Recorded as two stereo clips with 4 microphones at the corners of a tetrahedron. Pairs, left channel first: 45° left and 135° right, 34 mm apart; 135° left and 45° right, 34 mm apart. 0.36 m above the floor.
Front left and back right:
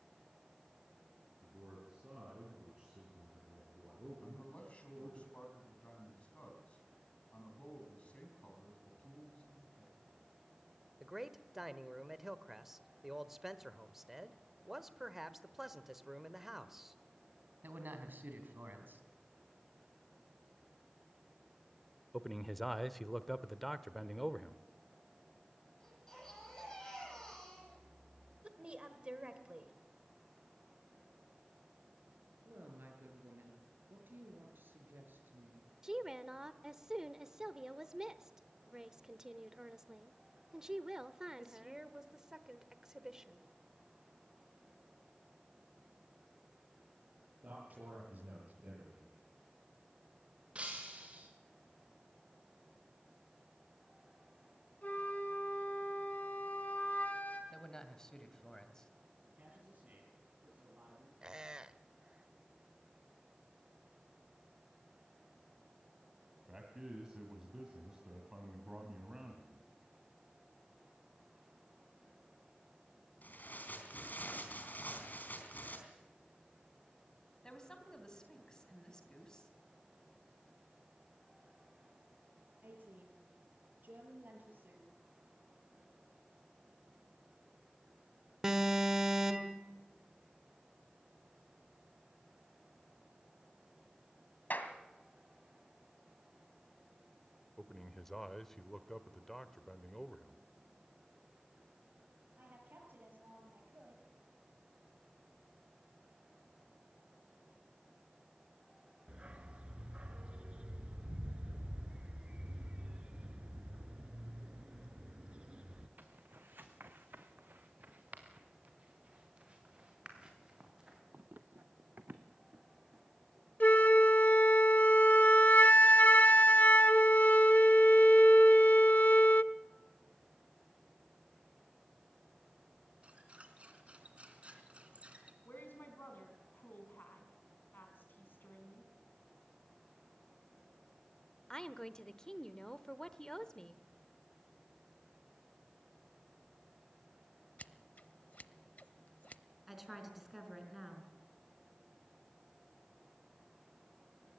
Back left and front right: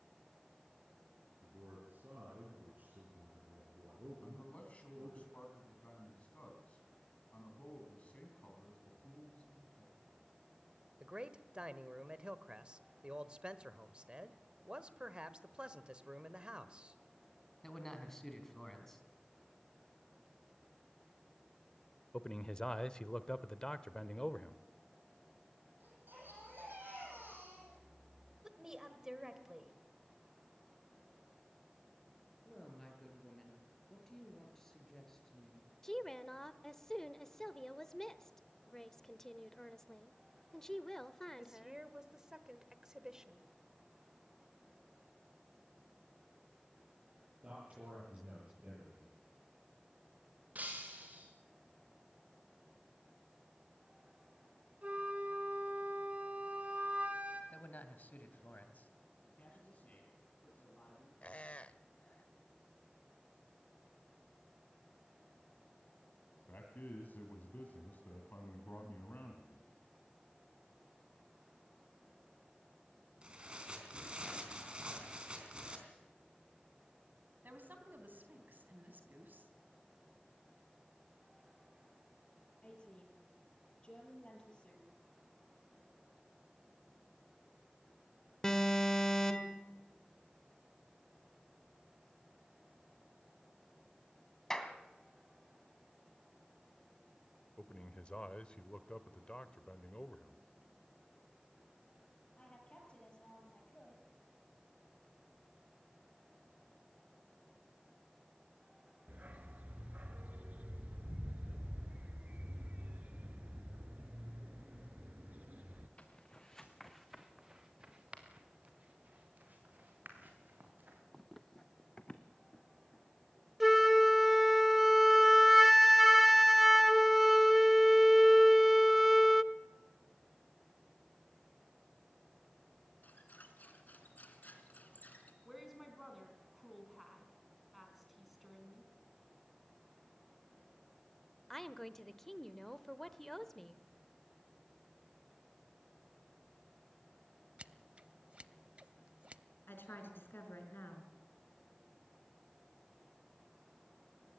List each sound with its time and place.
1.4 s a man speaking: 70° right, 5 m
4.2 s a man speaking: 90° left, 3.5 m
11.0 s a man speaking: 60° right, 1.1 m
17.6 s a man speaking: 140° right, 3.5 m
22.1 s a man speaking: 125° left, 0.8 m
25.8 s a baby crying: 30° right, 10 m
28.4 s a woman speaking: 105° right, 1.6 m
32.5 s a woman speaking: 140° right, 5.5 m
35.8 s a woman speaking: 165° right, 0.8 m
41.4 s a woman speaking: 85° right, 1.2 m
47.4 s a man speaking: 90° right, 9.5 m
50.5 s breaking glass: 85° right, 4 m
54.8 s a flute: 5° left, 3 m
57.5 s a man speaking: 115° left, 2.5 m
59.3 s a man speaking: 175° right, 4 m
61.2 s a squeak: 165° left, 0.5 m
66.5 s a man speaking: 155° left, 2.5 m
73.2 s tearing paper: 20° left, 3.5 m
77.4 s a woman speaking: 25° right, 3 m
82.6 s a woman speaking: 160° right, 7 m
88.4 s an alarm: 175° right, 1.5 m
94.5 s a clap: 65° left, 2 m
97.6 s a man speaking: 115° left, 1.0 m
102.4 s a woman speaking: 160° right, 8 m
109.1 s a dog barking: 80° right, 1.3 m
116.0 s footsteps: 165° right, 2 m; by 121.0 s 70° right, 6 m
121.1 s running footsteps: 130° right, 0.6 m; by 123.5 s 170° right, 2.5 m
123.6 s a flute: 40° left, 0.6 m
133.0 s a squeak: 175° left, 2.5 m
135.4 s a woman speaking: 45° left, 4 m
141.5 s a woman speaking: 65° left, 0.9 m
147.6 s scissors: 10° left, 0.6 m
149.7 s a woman speaking: 140° left, 4.5 m